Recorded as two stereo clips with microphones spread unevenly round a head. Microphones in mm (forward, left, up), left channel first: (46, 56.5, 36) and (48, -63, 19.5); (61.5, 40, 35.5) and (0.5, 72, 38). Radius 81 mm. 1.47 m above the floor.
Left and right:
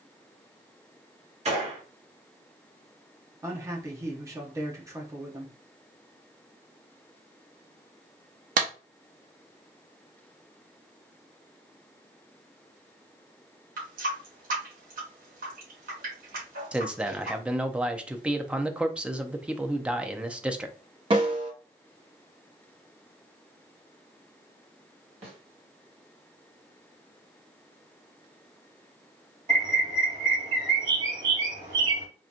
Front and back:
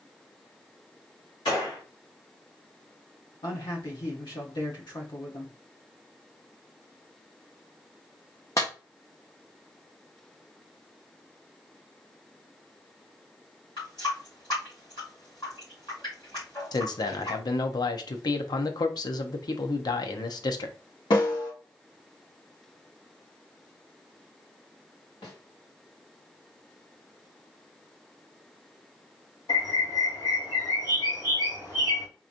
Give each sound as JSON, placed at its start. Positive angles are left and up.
{"t": 1.4, "sound": "a gunshot", "azimuth_deg": -55, "distance_m": 2.5}
{"t": 3.4, "sound": "a man speaking", "azimuth_deg": -25, "distance_m": 1.0}
{"t": 8.6, "sound": "a clap", "azimuth_deg": -95, "distance_m": 0.9}
{"t": 13.8, "sound": "a running tap", "azimuth_deg": -85, "distance_m": 1.8}
{"t": 16.7, "sound": "a man speaking", "azimuth_deg": -10, "distance_m": 0.7}
{"t": 21.1, "sound": "a snare drum", "azimuth_deg": -40, "distance_m": 1.9}
{"t": 25.2, "sound": "a snare drum", "azimuth_deg": -55, "distance_m": 2.5}
{"t": 29.5, "sound": "a bird", "azimuth_deg": -55, "distance_m": 2.5}